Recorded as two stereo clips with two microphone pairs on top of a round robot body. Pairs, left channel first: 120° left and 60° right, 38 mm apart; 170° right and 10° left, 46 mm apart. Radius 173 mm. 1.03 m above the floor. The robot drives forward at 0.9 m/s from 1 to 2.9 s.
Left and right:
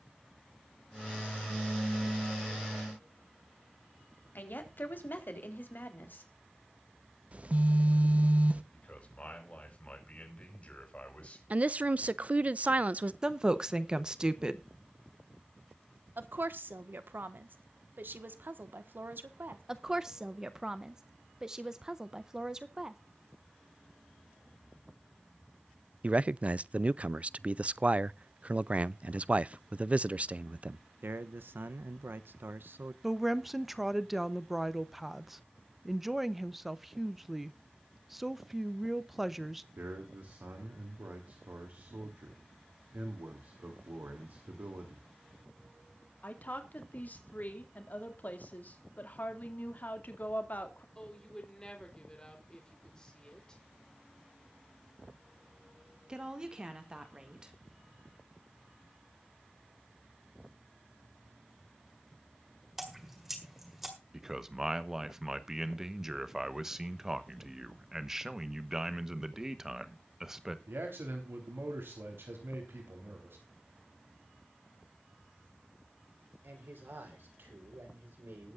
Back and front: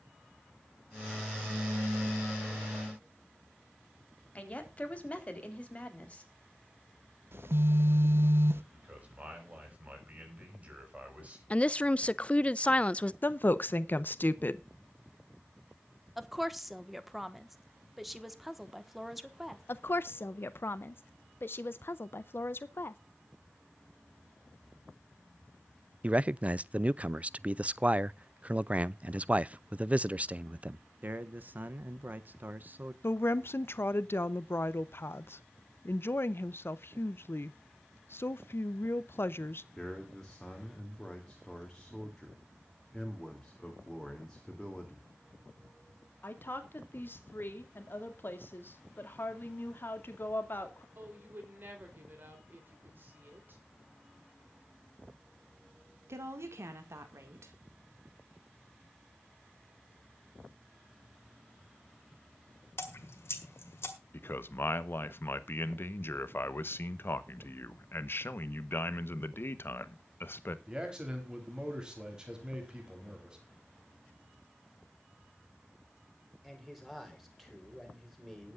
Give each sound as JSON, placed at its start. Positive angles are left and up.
{"t": 4.3, "sound": "a woman speaking", "azimuth_deg": 135, "distance_m": 4.0}
{"t": 7.3, "sound": "a phone buzzing", "azimuth_deg": -5, "distance_m": 1.3}
{"t": 8.7, "sound": "a man speaking", "azimuth_deg": 70, "distance_m": 6.0}
{"t": 11.5, "sound": "a woman speaking", "azimuth_deg": -110, "distance_m": 0.6}
{"t": 13.2, "sound": "a woman speaking", "azimuth_deg": -130, "distance_m": 0.9}
{"t": 16.2, "sound": "a woman speaking", "azimuth_deg": -80, "distance_m": 1.5}
{"t": 19.7, "sound": "a woman speaking", "azimuth_deg": -135, "distance_m": 0.5}
{"t": 26.0, "sound": "a man speaking", "azimuth_deg": -25, "distance_m": 0.6}
{"t": 31.0, "sound": "a man speaking", "azimuth_deg": -40, "distance_m": 0.7}
{"t": 33.0, "sound": "a woman speaking", "azimuth_deg": -150, "distance_m": 0.8}
{"t": 39.8, "sound": "a man speaking", "azimuth_deg": -85, "distance_m": 3.0}
{"t": 46.2, "sound": "a woman speaking", "azimuth_deg": 155, "distance_m": 2.5}
{"t": 51.0, "sound": "a woman speaking", "azimuth_deg": 55, "distance_m": 3.5}
{"t": 56.1, "sound": "a woman speaking", "azimuth_deg": 10, "distance_m": 2.0}
{"t": 62.8, "sound": "dripping", "azimuth_deg": -140, "distance_m": 1.7}
{"t": 64.1, "sound": "a man speaking", "azimuth_deg": -140, "distance_m": 1.2}
{"t": 70.7, "sound": "a man speaking", "azimuth_deg": -60, "distance_m": 3.5}
{"t": 76.4, "sound": "a man speaking", "azimuth_deg": -75, "distance_m": 4.0}